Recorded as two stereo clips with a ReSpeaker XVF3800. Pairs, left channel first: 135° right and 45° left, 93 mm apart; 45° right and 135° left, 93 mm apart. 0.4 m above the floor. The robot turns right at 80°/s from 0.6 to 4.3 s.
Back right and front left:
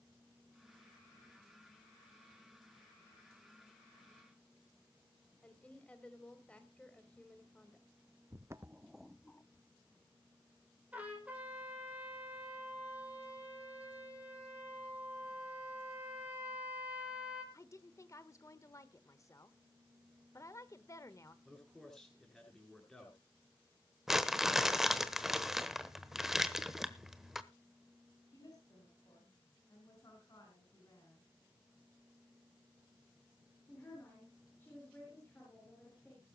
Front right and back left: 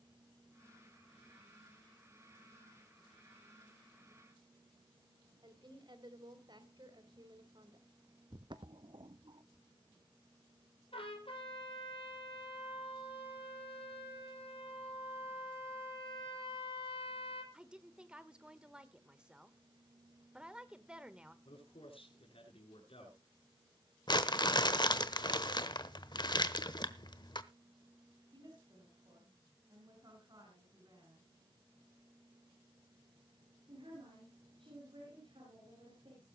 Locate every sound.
5.4 s a woman speaking: 150° left, 2.5 m
8.3 s footsteps: 95° left, 1.0 m; by 9.7 s 175° left, 0.8 m
10.9 s a trumpet: 30° right, 3 m
17.5 s a woman speaking: 155° right, 1.1 m
21.4 s a man speaking: 50° right, 7.5 m
24.1 s crumpling: 40° right, 1.0 m
28.3 s a woman speaking: straight behind, 5 m
33.7 s a woman speaking: 155° left, 6.5 m